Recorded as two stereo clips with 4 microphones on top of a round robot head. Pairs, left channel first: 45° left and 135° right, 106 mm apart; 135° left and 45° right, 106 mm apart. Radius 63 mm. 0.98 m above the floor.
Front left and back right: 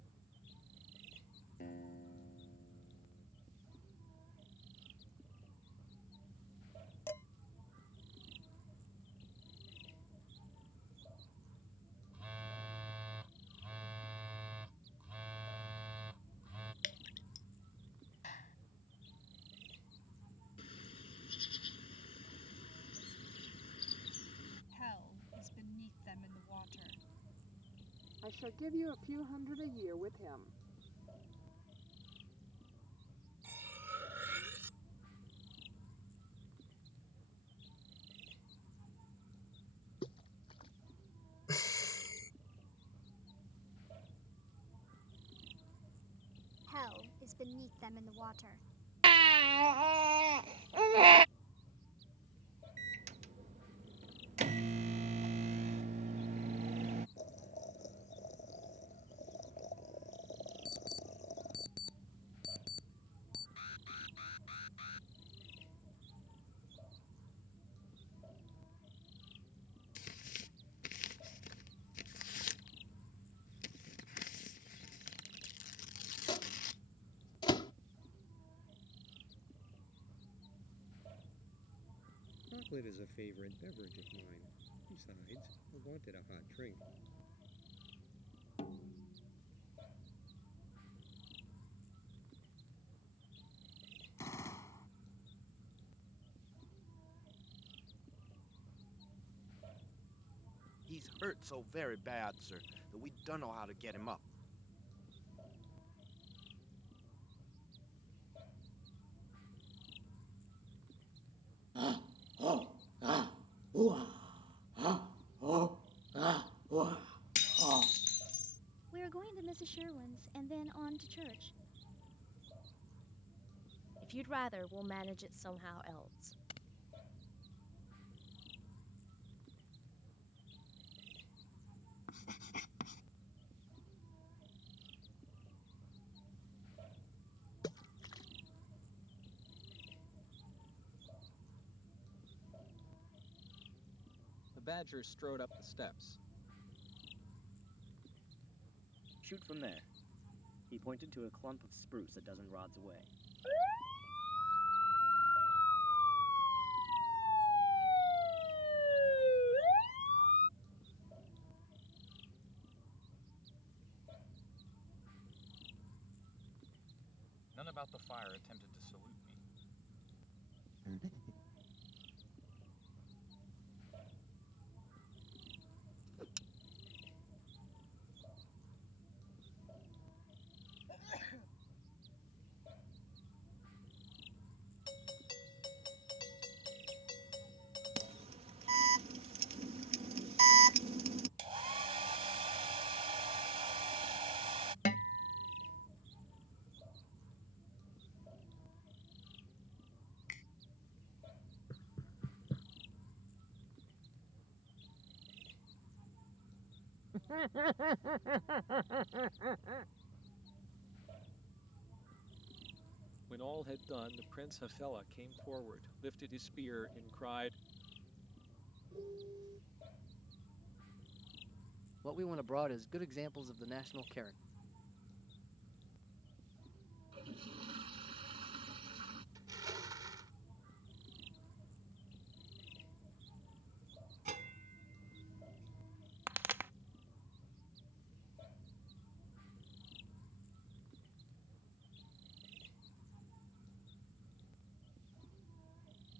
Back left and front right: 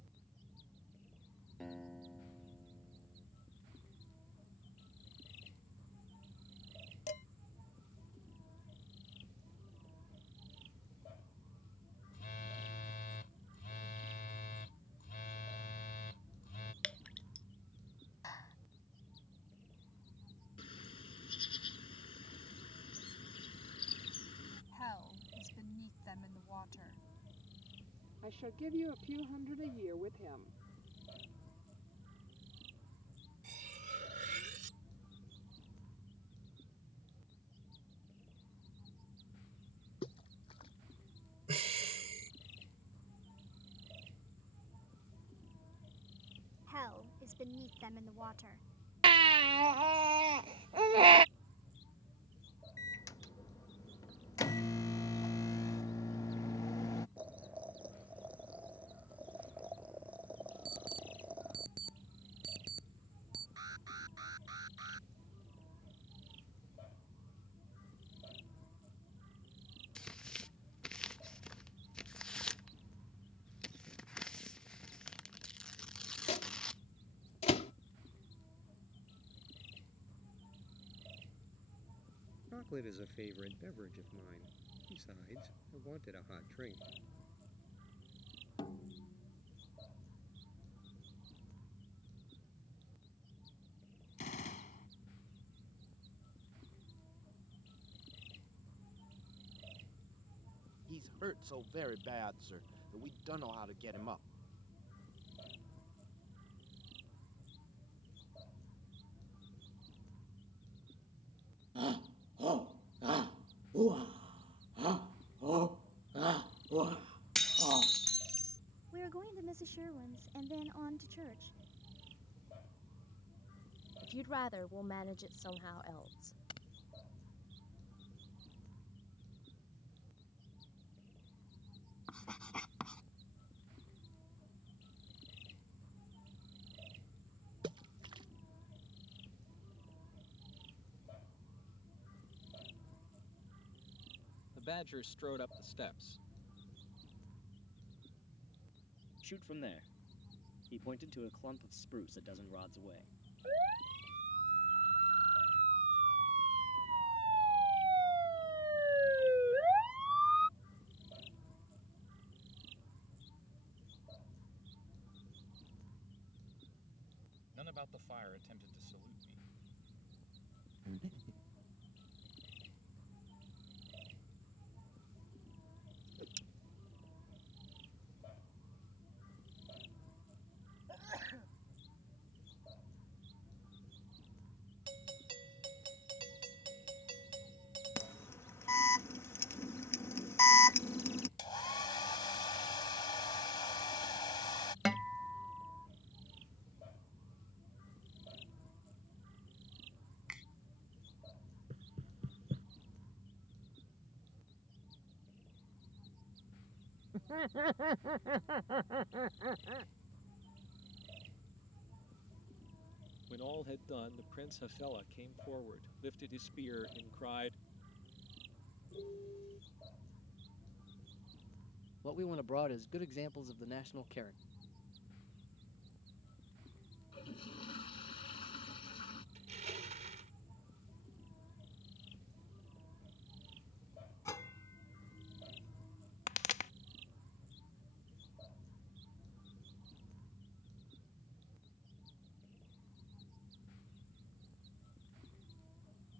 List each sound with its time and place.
1.6 s a guitar: 45° left
7.1 s dishes clattering: 115° left
12.1 s a phone buzzing: 150° left
16.8 s dripping: 55° left
18.2 s a clap: 70° left
20.6 s a bird: 90° left
24.7 s a woman speaking: 70° left
28.2 s a woman speaking: 80° right
33.4 s cutlery clinking: 65° right
40.0 s a splash: 90° left
41.5 s breathing: 15° right
46.7 s a woman speaking: 95° right
49.0 s a baby crying: 90° right
52.8 s a microwave: 165° right
57.2 s boiling: 30° left
60.6 s an alarm clock: straight ahead
63.6 s an alarm: 10° left
70.0 s tearing paper: 50° left
76.3 s a microwave: 100° left
82.5 s a man speaking: 40° left
88.6 s a snare drum: 85° left
94.2 s a gunshot: 115° left
100.9 s a man speaking: 45° right
111.8 s a shout: 90° right
117.3 s dishes clattering: 45° left
118.9 s a woman speaking: 65° right
124.0 s a woman speaking: 135° left
126.5 s snoring: 90° left
132.1 s writing: 50° left
137.6 s a splash: 5° right
144.6 s a man speaking: 100° left
149.2 s a man speaking: 155° left
153.4 s a siren: 40° right; by 160.5 s 45° left
167.6 s a man speaking: 35° right
170.8 s breathing: 80° right
176.1 s a whoosh: 50° right
180.9 s a sneeze: 15° left
184.9 s a doorbell: 5° right
188.0 s an alarm: 160° right
191.4 s a hair dryer: 175° right
194.8 s a guitar: 40° left
200.3 s a finger snap: 35° left
201.7 s knocking: 15° right
207.1 s laughter: 95° right
213.3 s a man speaking: 140° left
218.9 s a piano: 175° left
222.0 s a man speaking: 140° left
227.1 s a toilet flushing: straight behind
229.3 s crushing: 75° right
234.2 s a bell: 160° right
236.3 s a pop: 155° left